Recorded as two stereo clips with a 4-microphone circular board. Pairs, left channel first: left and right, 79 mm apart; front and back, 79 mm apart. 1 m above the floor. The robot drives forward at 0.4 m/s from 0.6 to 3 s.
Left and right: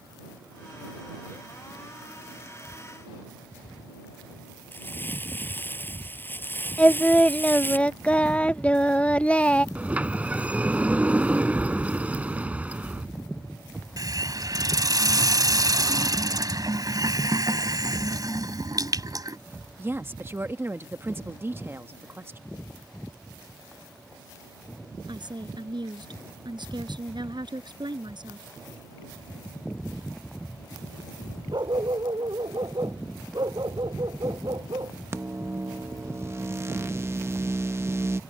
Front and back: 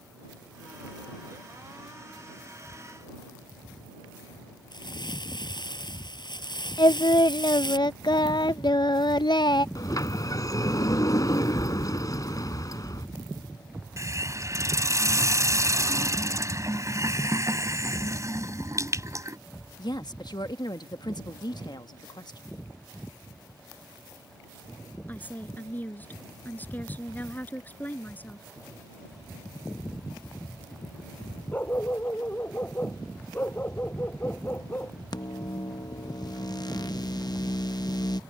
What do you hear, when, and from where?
4.7 s crumpling: 25° left
6.8 s singing: 15° left
9.8 s a sliding door: 25° right
14.0 s a hiss: 130° right
19.8 s a woman speaking: 30° right
25.1 s a woman speaking: 70° right
31.5 s a dog barking: 65° right
35.1 s a microwave: 35° right